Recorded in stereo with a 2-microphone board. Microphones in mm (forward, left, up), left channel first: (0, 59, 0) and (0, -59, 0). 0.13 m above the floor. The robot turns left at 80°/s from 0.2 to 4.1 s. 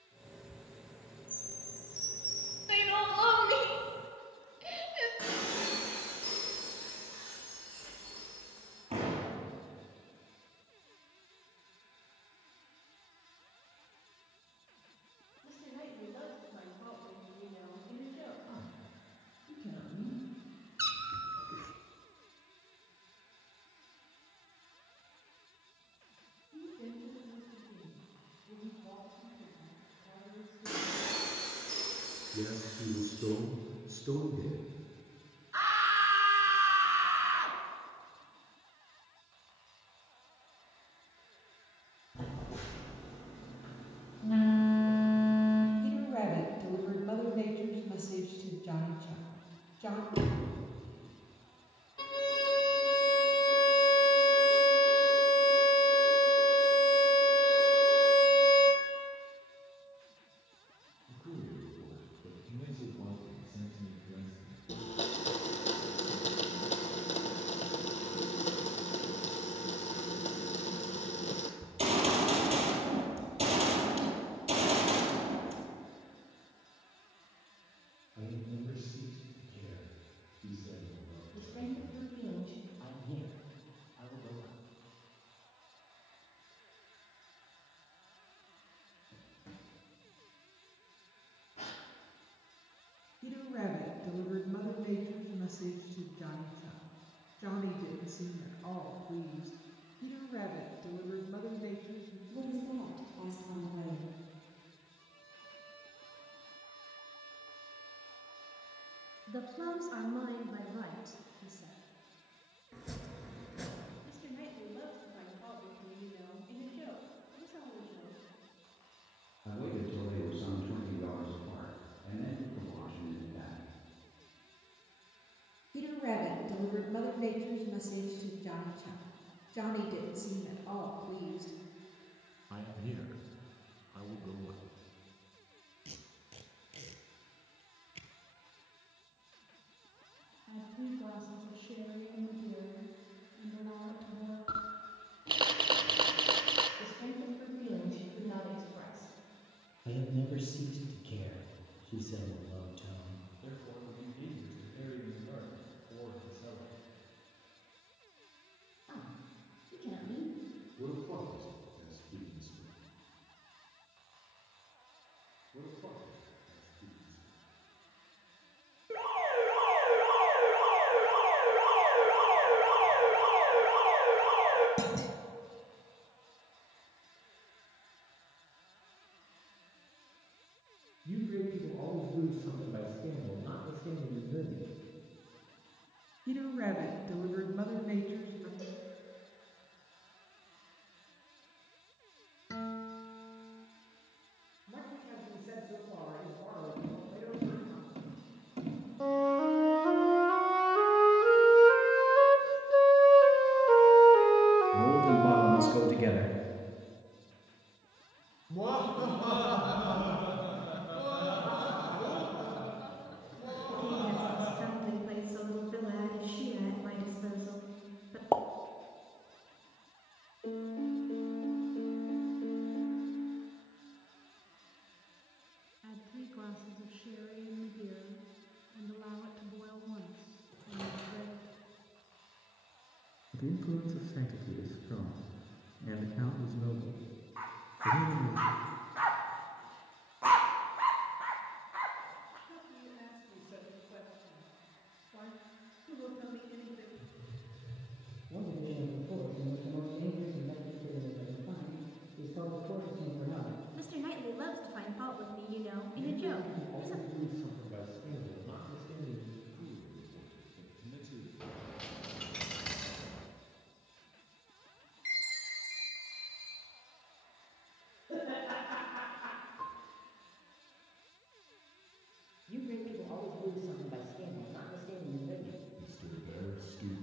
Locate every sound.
1.3 s a chime: 165° left, 3.5 m; by 2.6 s 60° left, 3.5 m
2.7 s crying: 60° left (ahead or behind), 1.1 m; by 5.1 s 10° right (ahead or behind), 1.1 m
5.2 s dishes clattering: 15° left (ahead or behind), 4.5 m
8.9 s a door slam: 55° right (ahead or behind), 5 m
15.4 s a woman speaking: 75° left (ahead or behind), 4.5 m
18.5 s a woman speaking: 40° left (ahead or behind), 3 m
20.8 s a cat meowing: 25° right (ahead or behind), 0.6 m
26.5 s a woman speaking: 25° left (ahead or behind), 3 m
30.6 s dishes clattering: 5° left (ahead or behind), 4 m
32.3 s a man speaking: 25° right (ahead or behind), 1.8 m
35.5 s a scream: 25° right (ahead or behind), 1.2 m
42.1 s a phone buzzing: 75° left (ahead or behind), 5 m
45.8 s a woman speaking: 20° left (ahead or behind), 3 m
50.1 s a door slam: 50° right (ahead or behind), 1.7 m
52.0 s a violin: 40° left (ahead or behind), 1.0 m
61.1 s a man speaking: 10° left (ahead or behind), 3 m
64.7 s a blender: 80° left, 0.7 m
71.6 s a gunshot: 60° right (ahead or behind), 2 m
78.2 s a man speaking: 35° right (ahead or behind), 5 m
81.3 s a woman speaking: 50° left (ahead or behind), 3 m
82.8 s a man speaking: 45° left (ahead or behind), 4.5 m
89.1 s a drawer: 20° left (ahead or behind), 3.5 m
91.6 s a gasp: 70° left (ahead or behind), 1.2 m
93.2 s a woman speaking: 25° left (ahead or behind), 1.7 m
100.0 s a woman speaking: 35° left (ahead or behind), 1.5 m
102.3 s a woman speaking: 45° right (ahead or behind), 4 m
105.0 s a violin: 45° left (ahead or behind), 4.5 m
109.3 s a woman speaking: 35° right (ahead or behind), 1.4 m
112.7 s chopping: centre (ahead or behind), 1.3 m
114.0 s a woman speaking: 25° left (ahead or behind), 2.5 m
119.5 s a man speaking: 55° left (ahead or behind), 2.5 m
125.7 s a woman speaking: 25° left (ahead or behind), 2 m
132.5 s a man speaking: 20° right (ahead or behind), 1.3 m
135.8 s tape being pulled: 65° right (ahead or behind), 0.8 m
140.5 s a woman speaking: 45° right (ahead or behind), 2.5 m
144.5 s a camera shutter: 40° right (ahead or behind), 0.6 m
146.8 s a woman speaking: 75° left (ahead or behind), 5 m
149.8 s a man speaking: 55° left (ahead or behind), 2.5 m
153.4 s a man speaking: 55° left (ahead or behind), 3 m
158.9 s a woman speaking: 50° left (ahead or behind), 3.5 m
160.8 s a man speaking: 45° right (ahead or behind), 2.5 m
165.5 s a man speaking: 55° right (ahead or behind), 2.5 m
168.9 s an alarm: 30° right (ahead or behind), 1.7 m
174.8 s a clunk: 30° left (ahead or behind), 0.5 m
181.1 s a man speaking: 20° right (ahead or behind), 2.5 m
186.3 s a woman speaking: 15° right (ahead or behind), 1.5 m
188.6 s a cowbell: 35° left (ahead or behind), 5 m
192.5 s a guitar: 30° left (ahead or behind), 0.6 m
194.7 s a man speaking: 20° right (ahead or behind), 2 m
196.8 s a rattle: 65° right (ahead or behind), 1.2 m
199.0 s a flute: centre (ahead or behind), 0.9 m
204.7 s a man speaking: 25° left (ahead or behind), 1.9 m
208.5 s laughter: 35° left (ahead or behind), 1.7 m
213.7 s a woman speaking: 15° right (ahead or behind), 1.9 m
218.3 s a pop: 20° left (ahead or behind), 0.6 m
220.4 s a piano: 60° left (ahead or behind), 1.2 m
225.8 s a woman speaking: 10° right (ahead or behind), 1.2 m
230.5 s a microwave: 10° left (ahead or behind), 3 m
233.3 s a man speaking: 30° left (ahead or behind), 1.5 m
237.4 s a dog barking: 15° right (ahead or behind), 1.6 m
242.5 s a man speaking: 15° left (ahead or behind), 3 m
247.0 s writing: 40° right (ahead or behind), 3.5 m
248.3 s a man speaking: 35° right (ahead or behind), 2.5 m
253.8 s a woman speaking: 15° right (ahead or behind), 1.2 m
256.0 s a man speaking: 5° right (ahead or behind), 2.5 m
259.4 s a man speaking: 50° right (ahead or behind), 3 m
261.4 s a dropped coin: 10° left (ahead or behind), 1.1 m
265.1 s a chime: 15° right (ahead or behind), 4 m
268.1 s laughter: 30° right (ahead or behind), 4.5 m
269.6 s a piano: centre (ahead or behind), 0.8 m
272.5 s a man speaking: centre (ahead or behind), 3 m
275.8 s a man speaking: 60° right (ahead or behind), 2.5 m